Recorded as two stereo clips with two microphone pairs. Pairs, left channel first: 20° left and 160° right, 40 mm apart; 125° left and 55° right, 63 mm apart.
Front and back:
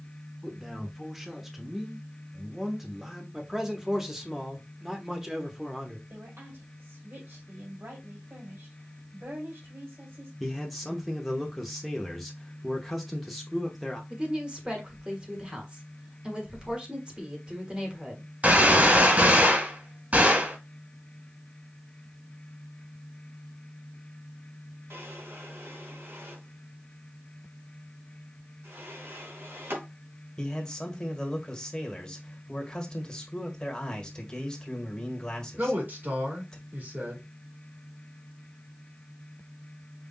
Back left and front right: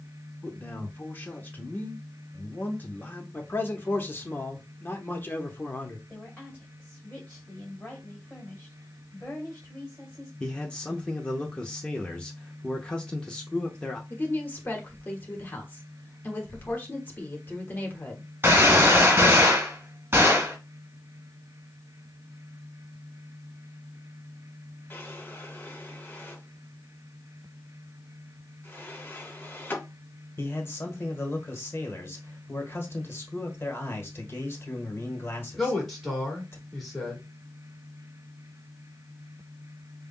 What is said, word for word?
Put down four shots to me and one to Lime. My present force is small, not much over four hundred. There were attics, richly and brightly furnished, burnished recesses. He had something of the look of sailors who were accustomed to screw up their eyes. The good news spread quickly through the house, and with proportionate speed through the neighborhood. He had something of the look of sailors who were accustomed to screw up their eyes to gaze through marine glasses. "Go it, Star," he said.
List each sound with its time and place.
0.4 s a man speaking: 115° left, 0.8 m
3.3 s a man speaking: 120° left, 0.9 m
6.1 s a woman speaking: 160° right, 2.0 m
10.4 s a man speaking: 95° left, 0.7 m
14.1 s a woman speaking: 150° left, 1.3 m
18.4 s a gunshot: 115° right, 1.7 m
24.9 s a drawer: 175° right, 1.8 m
30.4 s a man speaking: 85° left, 1.3 m
35.6 s a man speaking: 150° right, 1.9 m